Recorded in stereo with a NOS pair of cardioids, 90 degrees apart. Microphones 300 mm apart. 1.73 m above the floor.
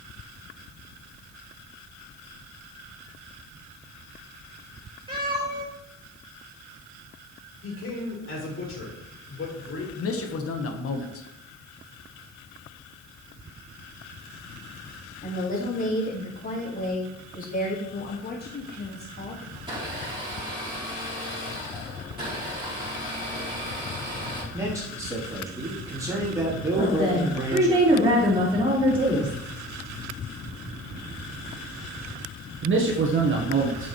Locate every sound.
5.1 s a cat meowing: 15° right, 5.5 m
7.6 s a man speaking: 45° left, 5 m
10.0 s a man speaking: 50° left, 1.8 m
15.2 s a woman speaking: 30° left, 4.5 m
17.9 s a woman speaking: 35° left, 1.3 m
19.6 s a blender: 15° right, 5 m
24.5 s a man speaking: 10° right, 3 m
26.8 s a woman speaking: 15° right, 4 m
32.6 s a man speaking: 40° right, 1.6 m